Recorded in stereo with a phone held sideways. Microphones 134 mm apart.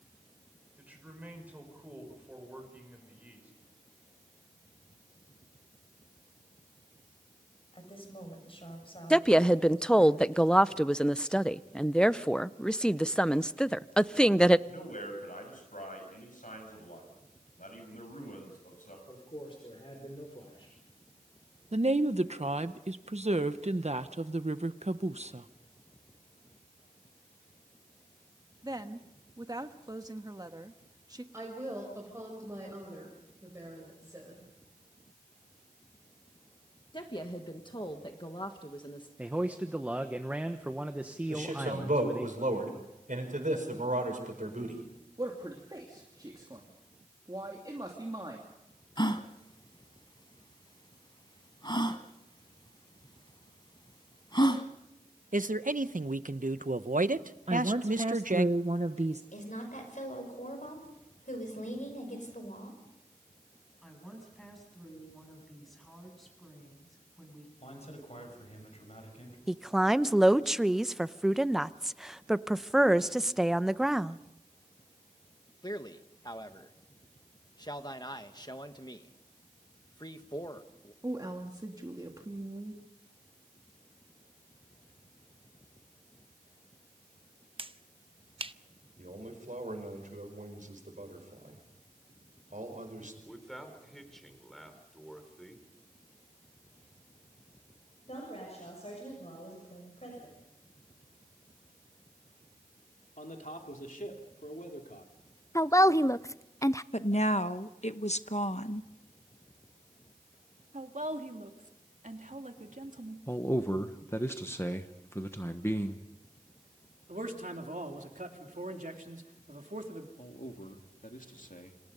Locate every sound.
0.8 s a man speaking: 10° right (ahead or behind), 5 m
7.7 s a woman speaking: 45° left (ahead or behind), 6 m
9.1 s a woman speaking: 5° left (ahead or behind), 0.6 m
14.7 s a man speaking: 90° left, 6 m
19.1 s a man speaking: 40° left (ahead or behind), 5 m
21.7 s a woman speaking: 55° right (ahead or behind), 1.1 m
28.6 s a woman speaking: 30° right (ahead or behind), 1.4 m
31.3 s a woman speaking: 20° right (ahead or behind), 4.5 m
36.9 s a woman speaking: 35° left (ahead or behind), 1.6 m
39.2 s a man speaking: 10° right (ahead or behind), 1.1 m
41.3 s a man speaking: 80° right, 6 m
45.2 s a man speaking: 30° right (ahead or behind), 2.5 m
49.0 s a gasp: 35° left (ahead or behind), 1.4 m
55.3 s a man speaking: 85° right, 0.8 m
57.5 s a woman speaking: 55° right (ahead or behind), 1.0 m
59.3 s a woman speaking: 70° left (ahead or behind), 5.5 m
63.8 s a woman speaking: centre (ahead or behind), 8 m
67.6 s a man speaking: 55° left (ahead or behind), 6 m
69.5 s a woman speaking: 5° right (ahead or behind), 0.6 m
75.6 s a man speaking: 30° left (ahead or behind), 1.5 m
81.0 s a woman speaking: 30° right (ahead or behind), 1.7 m
87.6 s a finger snap: 40° right (ahead or behind), 0.6 m
89.0 s a man speaking: 80° right, 5 m
93.2 s a man speaking: 5° left (ahead or behind), 4 m
98.1 s a woman speaking: 55° left (ahead or behind), 6.5 m
103.2 s a man speaking: 80° left, 3 m
105.5 s a woman speaking: 20° left (ahead or behind), 0.5 m
106.9 s a woman speaking: 55° left (ahead or behind), 0.9 m
110.7 s a woman speaking: 75° right (ahead or behind), 2.5 m
113.3 s a man speaking: 20° left (ahead or behind), 1.2 m
117.1 s a man speaking: 80° right, 3 m
120.2 s a man speaking: 80° left, 2.5 m